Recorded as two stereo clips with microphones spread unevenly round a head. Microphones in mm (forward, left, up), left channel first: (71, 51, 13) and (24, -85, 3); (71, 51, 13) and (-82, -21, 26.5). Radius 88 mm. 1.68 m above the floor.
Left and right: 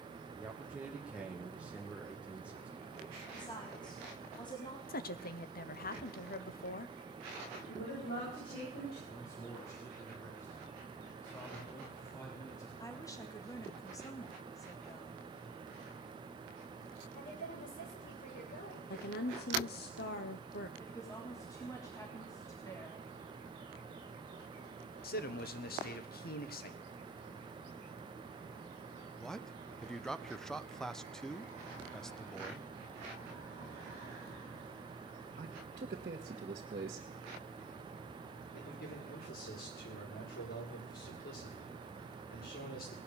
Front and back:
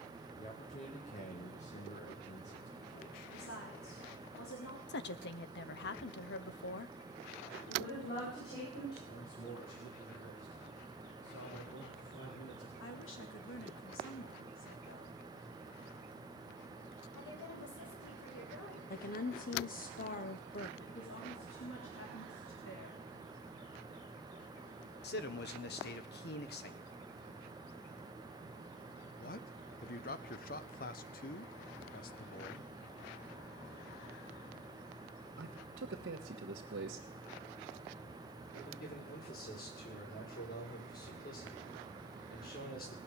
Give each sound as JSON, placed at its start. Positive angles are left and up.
{"t": 0.3, "sound": "a man speaking", "azimuth_deg": -30, "distance_m": 2.0}
{"t": 3.3, "sound": "a woman speaking", "azimuth_deg": 10, "distance_m": 3.5}
{"t": 4.9, "sound": "a woman speaking", "azimuth_deg": 50, "distance_m": 0.9}
{"t": 7.7, "sound": "a woman speaking", "azimuth_deg": 55, "distance_m": 9.5}
{"t": 9.1, "sound": "a man speaking", "azimuth_deg": 5, "distance_m": 4.0}
{"t": 12.8, "sound": "a woman speaking", "azimuth_deg": 5, "distance_m": 2.5}
{"t": 17.1, "sound": "a woman speaking", "azimuth_deg": 45, "distance_m": 7.5}
{"t": 18.9, "sound": "a woman speaking", "azimuth_deg": 65, "distance_m": 0.8}
{"t": 20.8, "sound": "a woman speaking", "azimuth_deg": 5, "distance_m": 3.5}
{"t": 25.0, "sound": "a man speaking", "azimuth_deg": 55, "distance_m": 1.2}
{"t": 29.2, "sound": "a man speaking", "azimuth_deg": -10, "distance_m": 0.7}
{"t": 35.4, "sound": "a man speaking", "azimuth_deg": -150, "distance_m": 1.4}
{"t": 38.5, "sound": "a man speaking", "azimuth_deg": 60, "distance_m": 7.0}